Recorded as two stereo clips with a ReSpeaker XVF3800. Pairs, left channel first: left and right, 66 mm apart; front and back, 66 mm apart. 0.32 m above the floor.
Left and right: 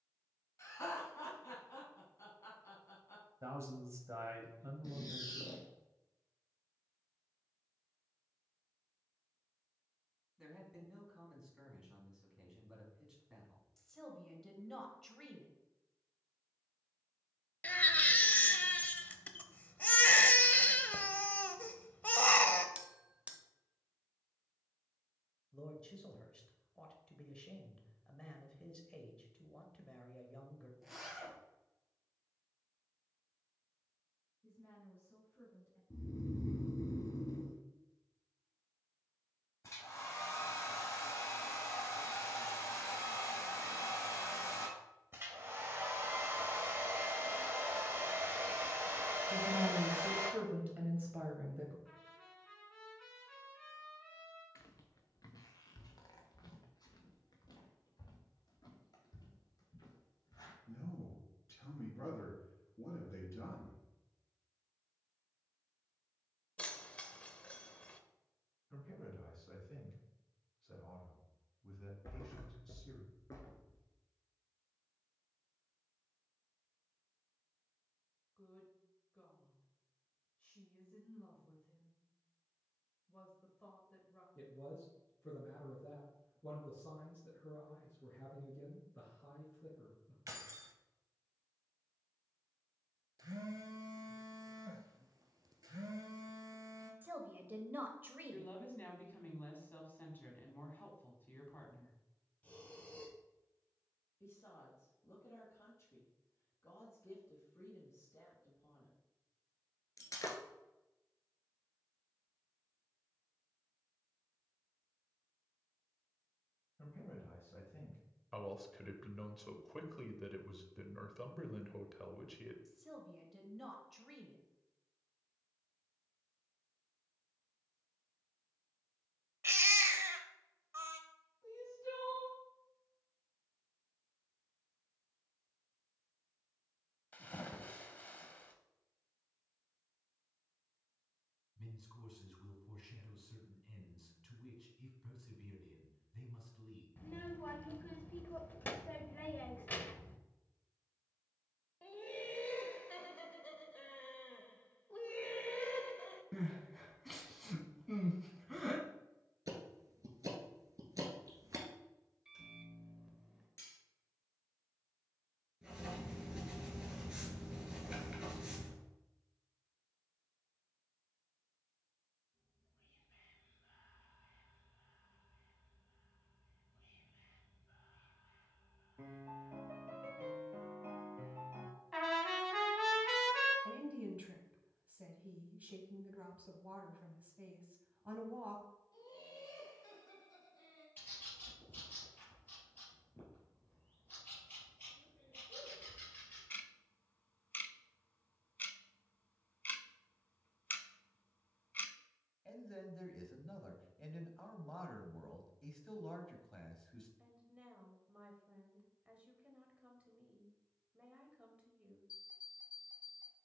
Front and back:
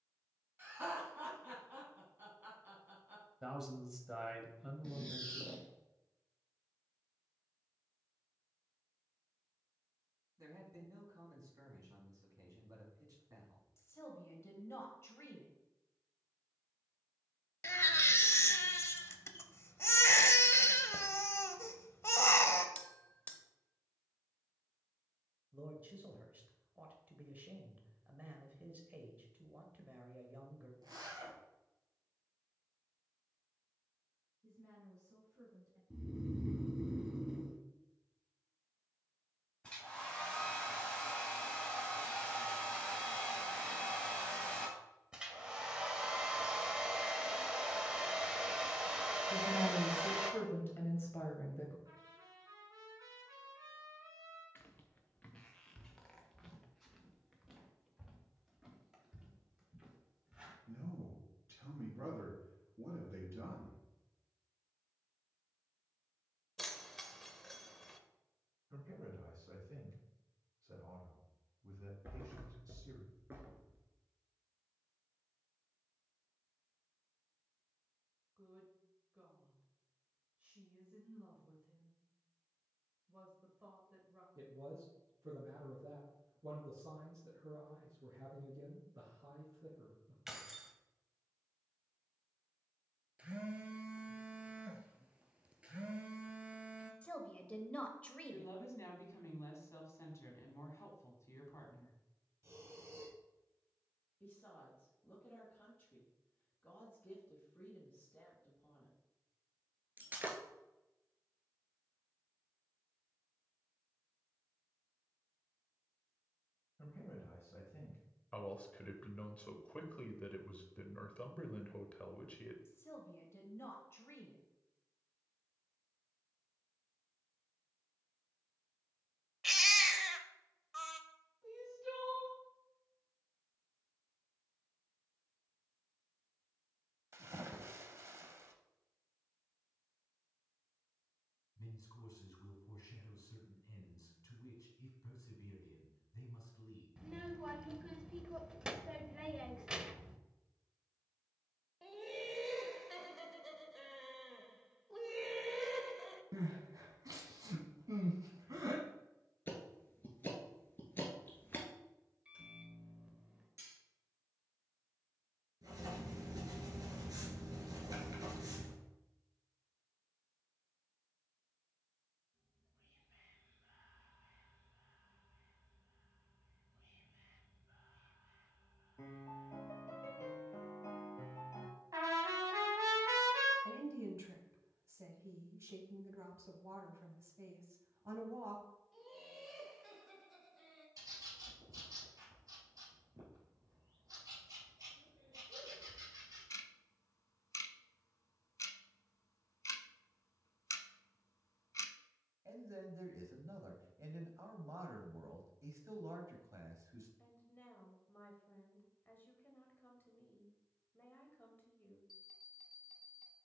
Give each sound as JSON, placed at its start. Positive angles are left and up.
{"t": 0.6, "sound": "laughter", "azimuth_deg": 130, "distance_m": 3.5}
{"t": 3.4, "sound": "a man speaking", "azimuth_deg": -100, "distance_m": 1.5}
{"t": 4.8, "sound": "a squeak", "azimuth_deg": 75, "distance_m": 1.9}
{"t": 10.4, "sound": "a man speaking", "azimuth_deg": -170, "distance_m": 3.0}
{"t": 13.8, "sound": "a woman speaking", "azimuth_deg": 10, "distance_m": 1.8}
{"t": 17.6, "sound": "a baby crying", "azimuth_deg": 30, "distance_m": 0.5}
{"t": 22.8, "sound": "a bell", "azimuth_deg": -40, "distance_m": 0.8}
{"t": 25.5, "sound": "a man speaking", "azimuth_deg": 155, "distance_m": 1.1}
{"t": 30.8, "sound": "a zipper", "azimuth_deg": -175, "distance_m": 2.5}
{"t": 34.4, "sound": "a woman speaking", "azimuth_deg": 145, "distance_m": 3.0}
{"t": 35.9, "sound": "snoring", "azimuth_deg": 100, "distance_m": 0.8}
{"t": 39.6, "sound": "a hair dryer", "azimuth_deg": 70, "distance_m": 2.5}
{"t": 45.1, "sound": "a hair dryer", "azimuth_deg": -110, "distance_m": 1.3}
{"t": 49.3, "sound": "a woman speaking", "azimuth_deg": -35, "distance_m": 1.4}
{"t": 51.9, "sound": "a trumpet", "azimuth_deg": 175, "distance_m": 2.5}
{"t": 54.5, "sound": "footsteps", "azimuth_deg": 55, "distance_m": 1.1}
{"t": 60.7, "sound": "a man speaking", "azimuth_deg": 135, "distance_m": 3.5}
{"t": 66.6, "sound": "keys jangling", "azimuth_deg": 80, "distance_m": 0.6}
{"t": 68.7, "sound": "a man speaking", "azimuth_deg": 175, "distance_m": 4.0}
{"t": 72.0, "sound": "a thud", "azimuth_deg": 125, "distance_m": 1.7}
{"t": 78.4, "sound": "a woman speaking", "azimuth_deg": 135, "distance_m": 1.5}
{"t": 84.3, "sound": "a man speaking", "azimuth_deg": 155, "distance_m": 3.5}
{"t": 90.3, "sound": "keys jangling", "azimuth_deg": -95, "distance_m": 0.9}
{"t": 93.2, "sound": "a phone buzzing", "azimuth_deg": -110, "distance_m": 1.3}
{"t": 97.0, "sound": "a woman speaking", "azimuth_deg": -55, "distance_m": 1.1}
{"t": 98.3, "sound": "a woman speaking", "azimuth_deg": 35, "distance_m": 1.9}
{"t": 102.4, "sound": "breathing", "azimuth_deg": 150, "distance_m": 1.5}
{"t": 104.2, "sound": "a woman speaking", "azimuth_deg": 60, "distance_m": 2.0}
{"t": 110.0, "sound": "breaking glass", "azimuth_deg": 120, "distance_m": 1.1}
{"t": 116.8, "sound": "a man speaking", "azimuth_deg": 45, "distance_m": 1.7}
{"t": 118.3, "sound": "a man speaking", "azimuth_deg": 0, "distance_m": 0.9}
{"t": 122.7, "sound": "a woman speaking", "azimuth_deg": 0, "distance_m": 1.8}
{"t": 129.4, "sound": "a baby crying", "azimuth_deg": -95, "distance_m": 0.7}
{"t": 131.4, "sound": "crying", "azimuth_deg": 95, "distance_m": 3.5}
{"t": 137.1, "sound": "a splash", "azimuth_deg": 150, "distance_m": 0.7}
{"t": 141.6, "sound": "a man speaking", "azimuth_deg": 0, "distance_m": 3.0}
{"t": 147.0, "sound": "a child speaking", "azimuth_deg": 115, "distance_m": 0.7}
{"t": 151.8, "sound": "laughter", "azimuth_deg": 95, "distance_m": 0.9}
{"t": 156.3, "sound": "crying", "azimuth_deg": 180, "distance_m": 1.3}
{"t": 159.5, "sound": "ticking", "azimuth_deg": -60, "distance_m": 1.5}
{"t": 162.2, "sound": "a microwave", "azimuth_deg": -150, "distance_m": 1.1}
{"t": 163.6, "sound": "cutlery clinking", "azimuth_deg": 140, "distance_m": 4.0}
{"t": 165.6, "sound": "writing", "azimuth_deg": -165, "distance_m": 2.5}
{"t": 172.3, "sound": "whispering", "azimuth_deg": 140, "distance_m": 3.5}
{"t": 179.0, "sound": "a piano", "azimuth_deg": -40, "distance_m": 1.7}
{"t": 181.9, "sound": "a trumpet", "azimuth_deg": -175, "distance_m": 1.4}
{"t": 183.7, "sound": "a woman speaking", "azimuth_deg": -150, "distance_m": 1.6}
{"t": 188.9, "sound": "laughter", "azimuth_deg": 95, "distance_m": 3.0}
{"t": 191.0, "sound": "a bird", "azimuth_deg": 150, "distance_m": 3.0}
{"t": 196.5, "sound": "ticking", "azimuth_deg": 30, "distance_m": 0.6}
{"t": 202.4, "sound": "a man speaking", "azimuth_deg": 170, "distance_m": 1.4}
{"t": 207.2, "sound": "a woman speaking", "azimuth_deg": -35, "distance_m": 1.6}
{"t": 212.1, "sound": "an alarm clock", "azimuth_deg": 95, "distance_m": 1.4}